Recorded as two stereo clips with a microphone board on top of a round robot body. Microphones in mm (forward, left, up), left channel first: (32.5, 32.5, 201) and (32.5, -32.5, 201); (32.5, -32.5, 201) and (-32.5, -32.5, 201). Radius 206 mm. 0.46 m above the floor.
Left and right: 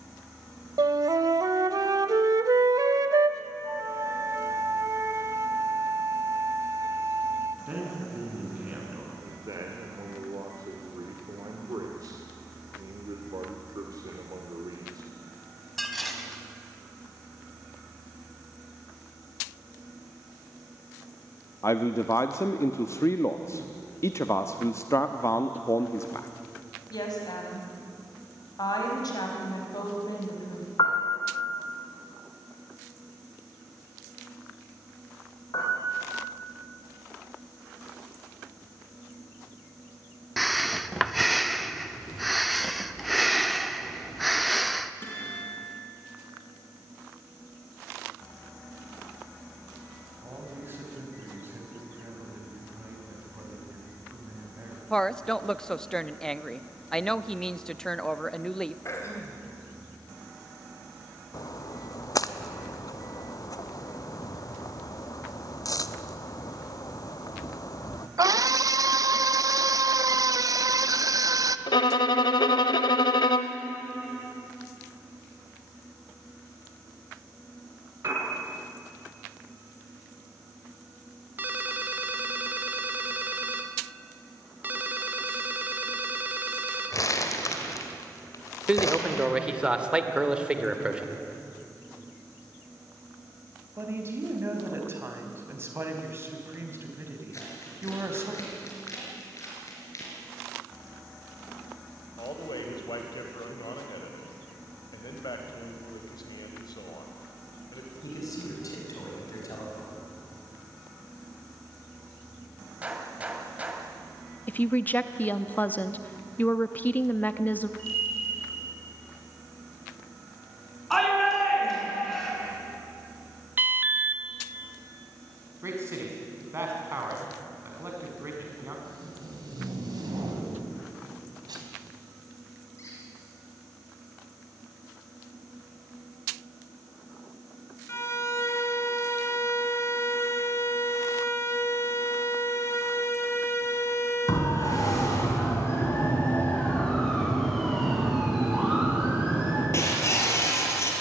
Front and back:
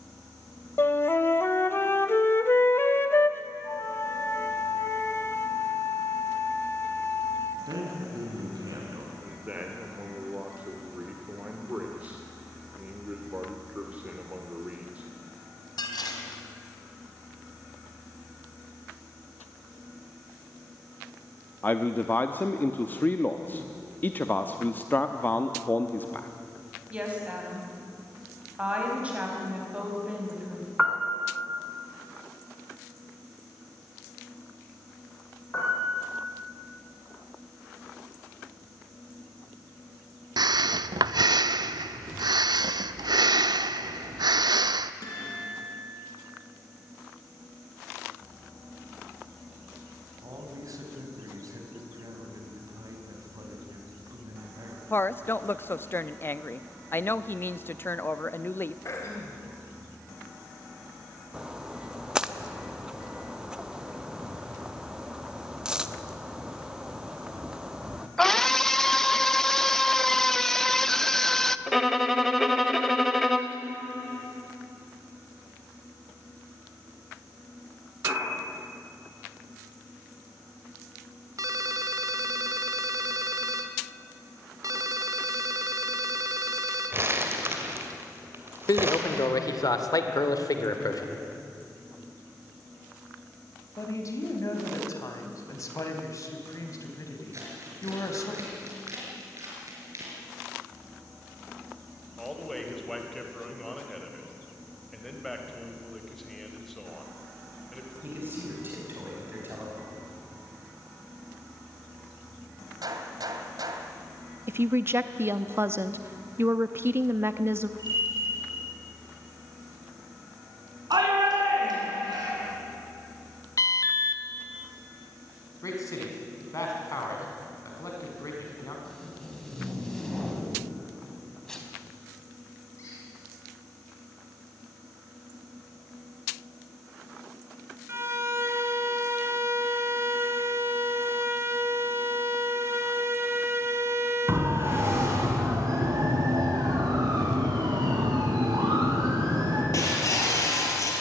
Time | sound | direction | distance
0.8 | a flute | 55° right | 1.0 m
3.6 | a flute | 50° right | 1.5 m
7.7 | a man speaking | 155° right | 6.5 m
9.2 | a man speaking | 115° right | 1.9 m
15.8 | dishes clattering | straight ahead | 3 m
21.6 | a man speaking | 55° left | 1.1 m
26.9 | a woman speaking | 110° left | 5 m
30.8 | a piano | 100° left | 2.5 m
35.5 | a piano | 65° left | 7 m
40.4 | breathing | straight behind | 0.5 m
45.0 | a guitar | 30° left | 5 m
50.2 | a man speaking | 150° right | 4 m
54.9 | a woman speaking | 15° left | 0.9 m
58.9 | throat clearing | 45° left | 3.5 m
61.3 | a splash | 100° left | 1.0 m
68.2 | a scream | 85° right | 1.4 m
71.7 | a violin | 90° left | 0.5 m
78.0 | a piano | 130° right | 8.5 m
81.4 | a ringtone | 150° right | 1.7 m
86.9 | crumpling | 125° left | 2.5 m
88.7 | a man speaking | 15° right | 2.5 m
93.8 | a woman speaking | 40° right | 4 m
97.3 | crumpling | 135° left | 5.5 m
102.2 | a man speaking | 85° left | 3.5 m
108.0 | a man speaking | 120° left | 5.5 m
112.8 | a gunshot | 160° right | 2 m
114.5 | a woman speaking | 145° left | 1.0 m
117.8 | a bell | 20° left | 9.5 m
120.9 | a shout | 175° left | 8 m
123.6 | an alarm | 30° right | 1.4 m
125.6 | a man speaking | 40° right | 5 m
128.8 | tape being pulled | 80° right | 4 m
132.8 | a squeak | 45° left | 5 m
137.9 | a violin | 135° left | 1.5 m
144.3 | a siren | 120° left | 6 m
149.7 | breaking glass | 40° left | 4.5 m